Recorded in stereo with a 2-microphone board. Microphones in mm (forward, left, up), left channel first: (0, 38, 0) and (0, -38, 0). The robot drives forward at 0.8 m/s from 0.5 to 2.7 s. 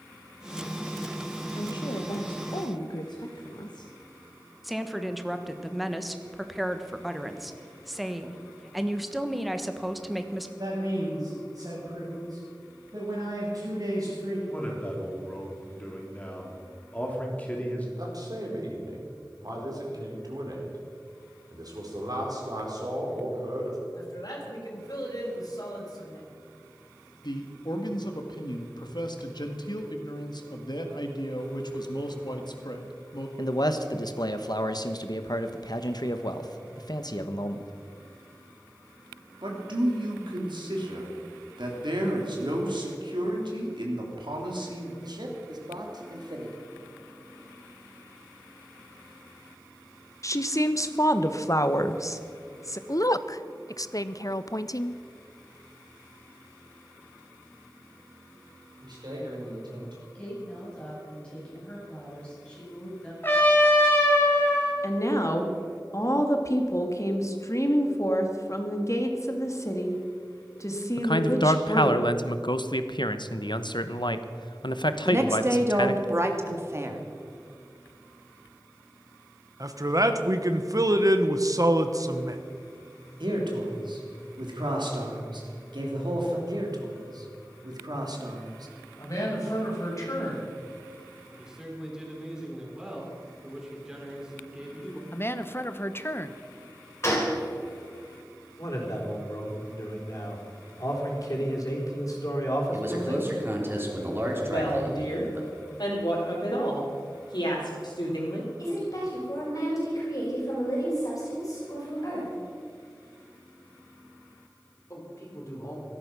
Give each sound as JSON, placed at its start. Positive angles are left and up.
{"t": 1.6, "sound": "a woman speaking", "side_deg": 70, "distance_m": 1.3}
{"t": 4.6, "sound": "a woman speaking", "side_deg": 0, "distance_m": 1.2}
{"t": 10.6, "sound": "a man speaking", "side_deg": -65, "distance_m": 6.0}
{"t": 14.5, "sound": "a man speaking", "side_deg": 20, "distance_m": 3.5}
{"t": 18.0, "sound": "a man speaking", "side_deg": -55, "distance_m": 4.0}
{"t": 23.9, "sound": "a man speaking", "side_deg": 50, "distance_m": 5.0}
{"t": 27.2, "sound": "a man speaking", "side_deg": 65, "distance_m": 1.7}
{"t": 33.4, "sound": "a man speaking", "side_deg": 60, "distance_m": 1.2}
{"t": 39.4, "sound": "a man speaking", "side_deg": -85, "distance_m": 3.0}
{"t": 45.0, "sound": "a man speaking", "side_deg": -65, "distance_m": 2.5}
{"t": 50.2, "sound": "a woman speaking", "side_deg": 45, "distance_m": 1.0}
{"t": 52.9, "sound": "a woman speaking", "side_deg": 50, "distance_m": 0.6}
{"t": 58.8, "sound": "a man speaking", "side_deg": -70, "distance_m": 5.5}
{"t": 60.1, "sound": "a woman speaking", "side_deg": 15, "distance_m": 8.0}
{"t": 63.2, "sound": "a trumpet", "side_deg": 30, "distance_m": 3.5}
{"t": 64.8, "sound": "a woman speaking", "side_deg": 40, "distance_m": 1.8}
{"t": 71.0, "sound": "a man speaking", "side_deg": 80, "distance_m": 0.9}
{"t": 75.0, "sound": "a woman speaking", "side_deg": -35, "distance_m": 1.9}
{"t": 79.6, "sound": "a man speaking", "side_deg": -50, "distance_m": 1.2}
{"t": 83.2, "sound": "a man speaking", "side_deg": -80, "distance_m": 3.5}
{"t": 86.5, "sound": "a man speaking", "side_deg": -60, "distance_m": 2.5}
{"t": 89.0, "sound": "a woman speaking", "side_deg": 40, "distance_m": 6.0}
{"t": 91.4, "sound": "a man speaking", "side_deg": -10, "distance_m": 4.0}
{"t": 95.1, "sound": "a woman speaking", "side_deg": 30, "distance_m": 0.8}
{"t": 97.0, "sound": "a gunshot", "side_deg": 35, "distance_m": 4.0}
{"t": 98.6, "sound": "a man speaking", "side_deg": 50, "distance_m": 4.0}
{"t": 102.7, "sound": "a man speaking", "side_deg": -30, "distance_m": 3.5}
{"t": 104.4, "sound": "a woman speaking", "side_deg": 65, "distance_m": 3.0}
{"t": 108.6, "sound": "a woman speaking", "side_deg": 50, "distance_m": 5.5}
{"t": 114.9, "sound": "a man speaking", "side_deg": 40, "distance_m": 5.0}